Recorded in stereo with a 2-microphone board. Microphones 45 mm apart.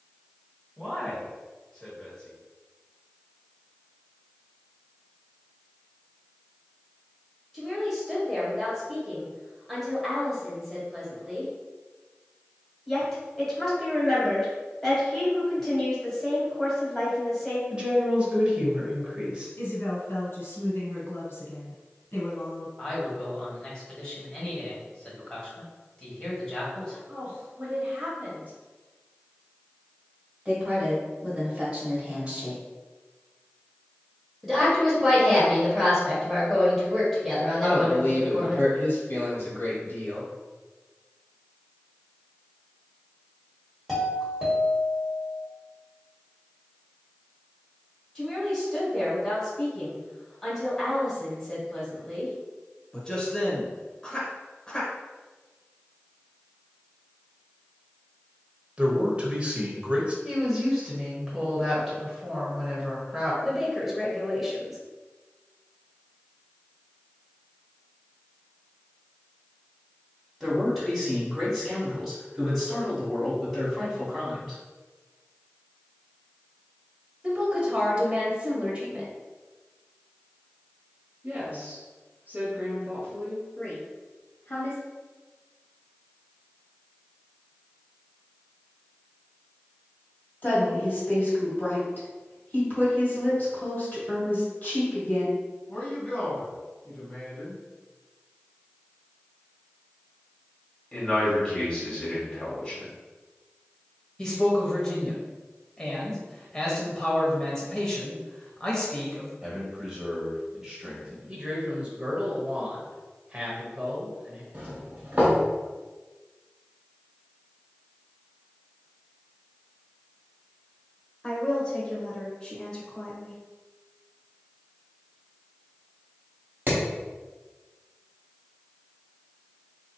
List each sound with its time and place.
0.8 s a man speaking: 15° left (ahead or behind), 1.5 m
7.5 s a woman speaking: centre (ahead or behind), 1.4 m
12.9 s a woman speaking: 5° left (ahead or behind), 1.6 m
17.7 s a woman speaking: 25° right (ahead or behind), 0.9 m
19.6 s a woman speaking: 60° left (ahead or behind), 1.9 m
22.8 s a man speaking: 20° left (ahead or behind), 1.5 m
27.1 s a woman speaking: 40° right (ahead or behind), 1.1 m
30.4 s a woman speaking: 20° right (ahead or behind), 1.4 m
34.4 s a woman speaking: centre (ahead or behind), 1.5 m
37.6 s a man speaking: 40° left (ahead or behind), 1.9 m
43.9 s a doorbell: 5° right (ahead or behind), 1.8 m
48.1 s a woman speaking: 5° left (ahead or behind), 1.8 m
52.9 s a man speaking: 20° left (ahead or behind), 0.9 m
58.8 s a man speaking: 25° right (ahead or behind), 0.9 m
60.2 s a woman speaking: 5° right (ahead or behind), 1.0 m
63.4 s a woman speaking: 5° right (ahead or behind), 0.9 m
70.4 s a man speaking: 5° left (ahead or behind), 1.5 m
77.2 s a woman speaking: 25° right (ahead or behind), 1.0 m
81.2 s a woman speaking: 40° right (ahead or behind), 1.1 m
83.6 s a woman speaking: 45° left (ahead or behind), 1.1 m
90.4 s a woman speaking: 45° left (ahead or behind), 1.9 m
95.7 s a man speaking: 35° left (ahead or behind), 1.9 m
100.9 s a man speaking: 15° left (ahead or behind), 1.5 m
104.2 s a man speaking: 15° left (ahead or behind), 1.0 m
109.4 s a man speaking: 15° right (ahead or behind), 1.5 m
111.3 s a man speaking: 25° right (ahead or behind), 0.9 m
114.5 s a doorbell: 40° right (ahead or behind), 1.6 m
121.2 s a woman speaking: 20° left (ahead or behind), 0.9 m
126.7 s hammering: 45° right (ahead or behind), 1.3 m